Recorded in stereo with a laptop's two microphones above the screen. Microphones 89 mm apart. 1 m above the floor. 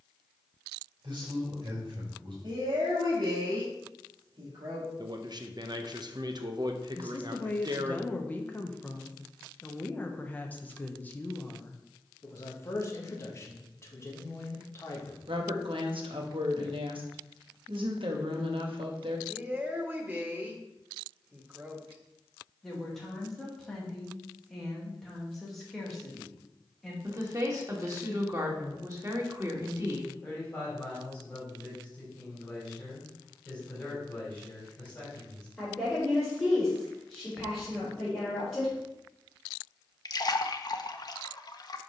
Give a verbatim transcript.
No wonder she'd been anxious for me to avoid This is pickering the out my way it's done Darren. where we come from, and we are perhaps as good as you are. It was our first introduction to a genuine tiger. Robert glanced upward and asked, "Isn't there room enough up there?" "Here we be," he croaked. There were times of plenty and times of scarcity. And but the face of the pseudo-gardener was very queer indeed. thirty-five miles above the Big Stickeen Glacier is the Dirt Glacier, the second. "I beg of you to cease," she passionately interrupted.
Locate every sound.
1.0 s a man speaking: 65° right (ahead or behind), 3.5 m
2.4 s a woman speaking: 65° right (ahead or behind), 1.8 m
5.0 s a man speaking: 50° right (ahead or behind), 0.8 m
7.0 s a woman speaking: 20° left (ahead or behind), 0.8 m
12.2 s a man speaking: 35° left (ahead or behind), 1.3 m
15.3 s a woman speaking: 75° right (ahead or behind), 1.2 m
19.3 s a woman speaking: 20° right (ahead or behind), 1.6 m
22.6 s a woman speaking: 5° left (ahead or behind), 1.7 m
27.0 s a woman speaking: 40° right (ahead or behind), 2 m
30.2 s a man speaking: 15° left (ahead or behind), 3.5 m
35.6 s a woman speaking: 5° left (ahead or behind), 3 m
40.0 s a splash: 45° left (ahead or behind), 0.6 m